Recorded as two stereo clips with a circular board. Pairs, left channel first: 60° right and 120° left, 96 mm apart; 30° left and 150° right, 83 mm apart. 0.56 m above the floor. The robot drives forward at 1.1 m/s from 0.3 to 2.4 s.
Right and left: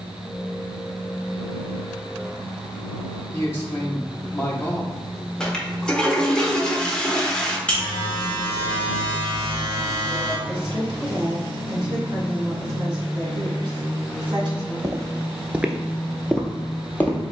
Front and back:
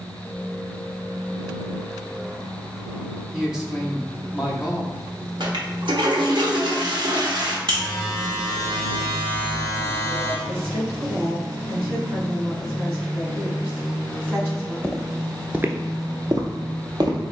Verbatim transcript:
He exclaimed, "My God!" Go straight to the wall and to the parking lot with most of their use, such as working.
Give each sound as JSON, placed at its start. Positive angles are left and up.
{"t": 3.3, "sound": "a man speaking", "azimuth_deg": -80, "distance_m": 0.7}
{"t": 5.4, "sound": "a toilet flushing", "azimuth_deg": -140, "distance_m": 0.8}
{"t": 7.7, "sound": "a buzzer", "azimuth_deg": -135, "distance_m": 1.4}
{"t": 10.5, "sound": "a woman speaking", "azimuth_deg": 155, "distance_m": 1.8}
{"t": 14.8, "sound": "footsteps", "azimuth_deg": 105, "distance_m": 0.6}